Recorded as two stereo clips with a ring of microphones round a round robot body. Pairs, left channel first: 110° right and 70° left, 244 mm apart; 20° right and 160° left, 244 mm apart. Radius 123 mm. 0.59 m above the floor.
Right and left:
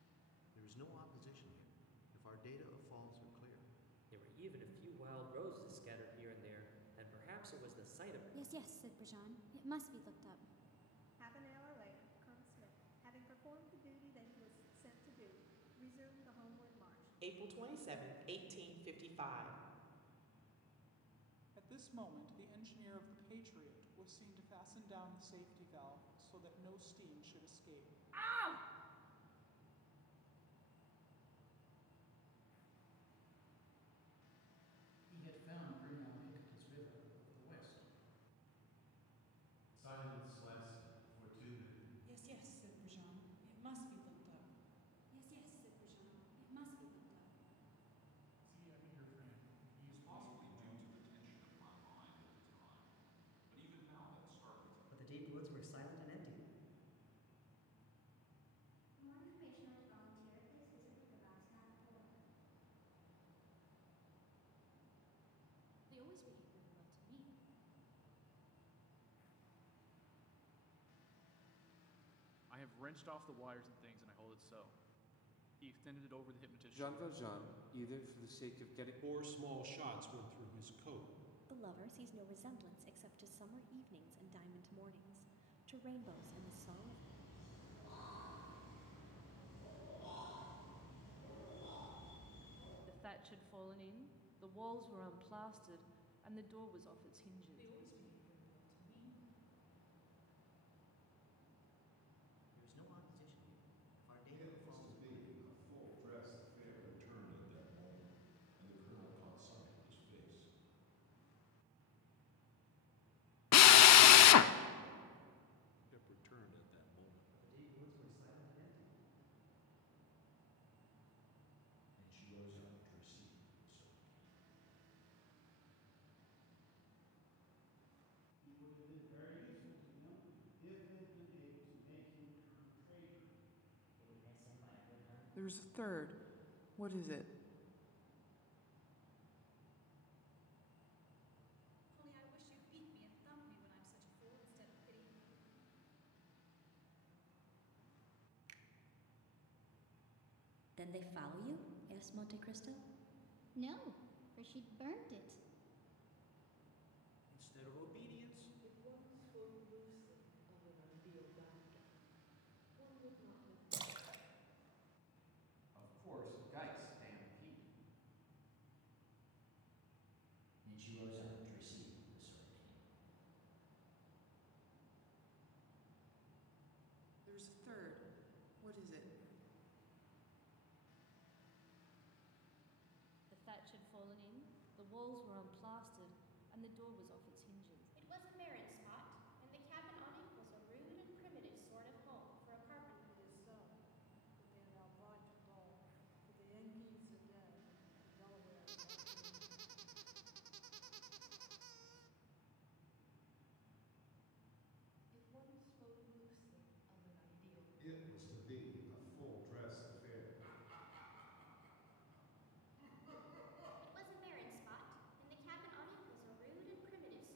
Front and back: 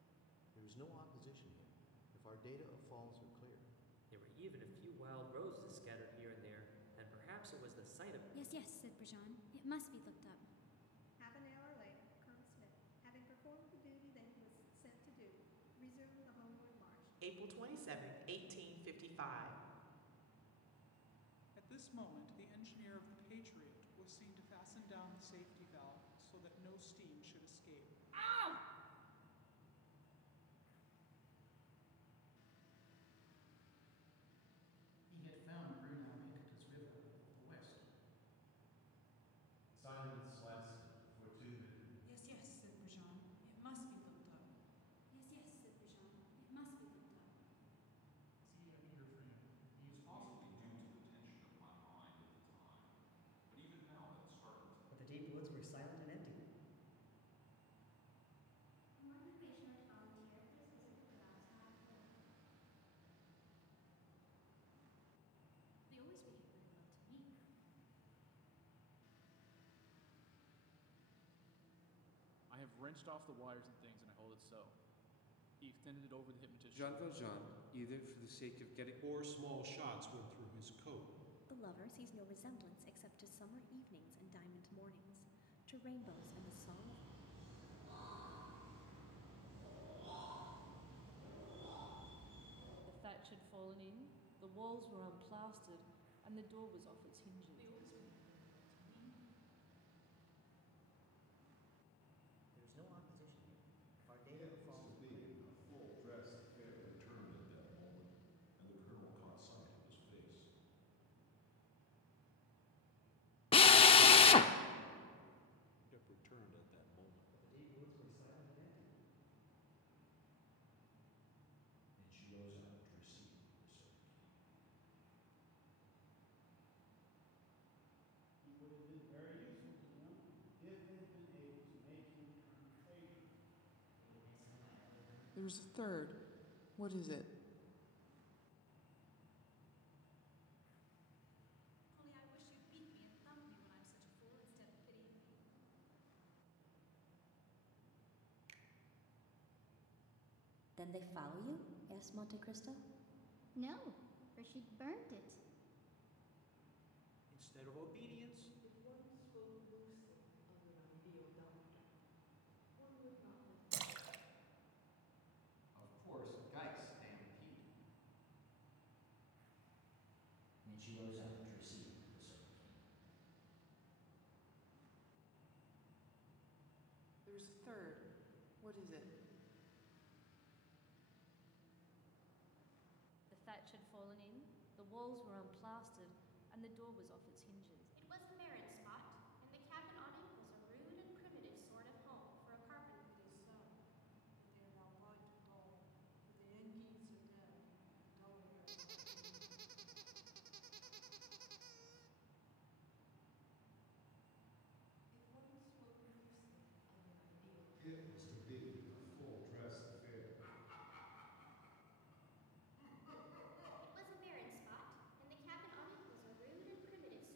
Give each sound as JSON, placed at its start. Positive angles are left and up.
{"t": 0.6, "sound": "a man speaking", "azimuth_deg": -95, "distance_m": 1.3}
{"t": 4.1, "sound": "a man speaking", "azimuth_deg": 115, "distance_m": 1.6}
{"t": 8.3, "sound": "a woman speaking", "azimuth_deg": -5, "distance_m": 0.7}
{"t": 11.2, "sound": "a woman speaking", "azimuth_deg": -5, "distance_m": 1.0}
{"t": 17.2, "sound": "a woman speaking", "azimuth_deg": 130, "distance_m": 1.6}
{"t": 21.6, "sound": "a woman speaking", "azimuth_deg": 0, "distance_m": 1.1}
{"t": 28.1, "sound": "a shout", "azimuth_deg": 135, "distance_m": 0.7}
{"t": 35.1, "sound": "a man speaking", "azimuth_deg": -60, "distance_m": 4.0}
{"t": 39.8, "sound": "a man speaking", "azimuth_deg": -100, "distance_m": 3.5}
{"t": 42.0, "sound": "a woman speaking", "azimuth_deg": 5, "distance_m": 2.5}
{"t": 45.1, "sound": "a woman speaking", "azimuth_deg": 20, "distance_m": 2.0}
{"t": 48.5, "sound": "a man speaking", "azimuth_deg": -15, "distance_m": 4.0}
{"t": 49.9, "sound": "a man speaking", "azimuth_deg": 60, "distance_m": 6.0}
{"t": 54.9, "sound": "a man speaking", "azimuth_deg": -75, "distance_m": 2.5}
{"t": 59.0, "sound": "a woman speaking", "azimuth_deg": -55, "distance_m": 7.0}
{"t": 65.9, "sound": "a woman speaking", "azimuth_deg": 0, "distance_m": 1.8}
{"t": 72.5, "sound": "a man speaking", "azimuth_deg": 145, "distance_m": 0.6}
{"t": 76.8, "sound": "a man speaking", "azimuth_deg": -45, "distance_m": 0.9}
{"t": 79.0, "sound": "a man speaking", "azimuth_deg": 115, "distance_m": 1.4}
{"t": 81.5, "sound": "a woman speaking", "azimuth_deg": 15, "distance_m": 0.9}
{"t": 86.0, "sound": "laughter", "azimuth_deg": -135, "distance_m": 5.5}
{"t": 92.9, "sound": "a woman speaking", "azimuth_deg": 145, "distance_m": 0.8}
{"t": 97.6, "sound": "a woman speaking", "azimuth_deg": -165, "distance_m": 3.0}
{"t": 102.5, "sound": "a man speaking", "azimuth_deg": -125, "distance_m": 2.0}
{"t": 104.3, "sound": "a man speaking", "azimuth_deg": 65, "distance_m": 5.0}
{"t": 106.6, "sound": "a man speaking", "azimuth_deg": 5, "distance_m": 5.0}
{"t": 113.5, "sound": "a drill", "azimuth_deg": -90, "distance_m": 0.5}
{"t": 115.9, "sound": "a man speaking", "azimuth_deg": -80, "distance_m": 1.0}
{"t": 117.3, "sound": "a man speaking", "azimuth_deg": 35, "distance_m": 2.5}
{"t": 122.0, "sound": "a man speaking", "azimuth_deg": -80, "distance_m": 3.0}
{"t": 128.4, "sound": "a man speaking", "azimuth_deg": -120, "distance_m": 3.5}
{"t": 134.0, "sound": "a man speaking", "azimuth_deg": -35, "distance_m": 2.5}
{"t": 135.4, "sound": "a woman speaking", "azimuth_deg": -45, "distance_m": 0.5}
{"t": 141.9, "sound": "a woman speaking", "azimuth_deg": 15, "distance_m": 2.0}
{"t": 148.5, "sound": "a finger snap", "azimuth_deg": 90, "distance_m": 1.0}
{"t": 150.8, "sound": "a woman speaking", "azimuth_deg": 90, "distance_m": 1.1}
{"t": 153.6, "sound": "a woman speaking", "azimuth_deg": 90, "distance_m": 0.7}
{"t": 157.3, "sound": "a man speaking", "azimuth_deg": -115, "distance_m": 1.7}
{"t": 158.6, "sound": "a woman speaking", "azimuth_deg": 15, "distance_m": 1.7}
{"t": 163.7, "sound": "a splash", "azimuth_deg": 135, "distance_m": 0.8}
{"t": 165.8, "sound": "a man speaking", "azimuth_deg": -15, "distance_m": 4.0}
{"t": 170.7, "sound": "a man speaking", "azimuth_deg": 80, "distance_m": 3.5}
{"t": 177.3, "sound": "a woman speaking", "azimuth_deg": 75, "distance_m": 1.6}
{"t": 183.3, "sound": "a woman speaking", "azimuth_deg": 70, "distance_m": 0.9}
{"t": 187.9, "sound": "a woman speaking", "azimuth_deg": 125, "distance_m": 2.5}
{"t": 193.1, "sound": "a woman speaking", "azimuth_deg": 150, "distance_m": 2.5}
{"t": 198.7, "sound": "a squeak", "azimuth_deg": 100, "distance_m": 0.6}
{"t": 205.1, "sound": "a woman speaking", "azimuth_deg": -20, "distance_m": 4.0}
{"t": 207.8, "sound": "a man speaking", "azimuth_deg": -75, "distance_m": 6.0}
{"t": 210.4, "sound": "laughter", "azimuth_deg": 0, "distance_m": 7.5}
{"t": 213.8, "sound": "a woman speaking", "azimuth_deg": 105, "distance_m": 2.5}